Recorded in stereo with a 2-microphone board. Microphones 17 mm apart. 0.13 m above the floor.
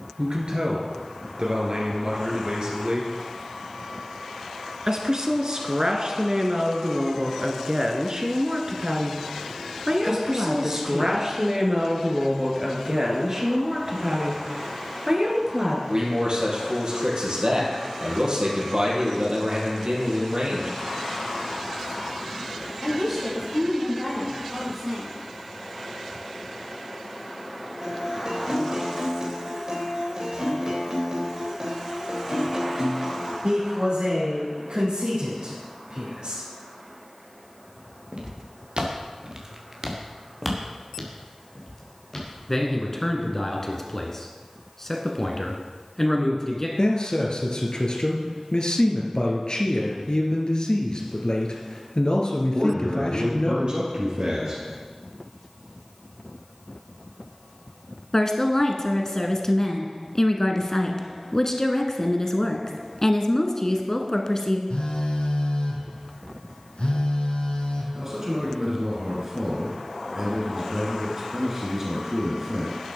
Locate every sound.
0.2 s a man speaking: 50° right (ahead or behind), 1.9 m
4.9 s a woman speaking: 40° right (ahead or behind), 1.8 m
10.1 s a woman speaking: 40° right (ahead or behind), 2.5 m
15.9 s a man speaking: 55° right (ahead or behind), 4 m
22.8 s a woman speaking: 20° right (ahead or behind), 5.5 m
27.8 s a guitar: 30° right (ahead or behind), 3.5 m
33.4 s a man speaking: 75° right (ahead or behind), 5 m
38.1 s footsteps: 75° right (ahead or behind), 3 m; by 42.4 s 20° left (ahead or behind), 4.5 m
42.5 s a man speaking: 20° left (ahead or behind), 1.7 m
46.8 s a man speaking: 50° left (ahead or behind), 2.0 m
52.5 s a man speaking: 60° right (ahead or behind), 3 m
58.1 s a woman speaking: 30° left (ahead or behind), 1.2 m
64.7 s a phone buzzing: 75° left (ahead or behind), 2 m
68.0 s a man speaking: 30° right (ahead or behind), 2 m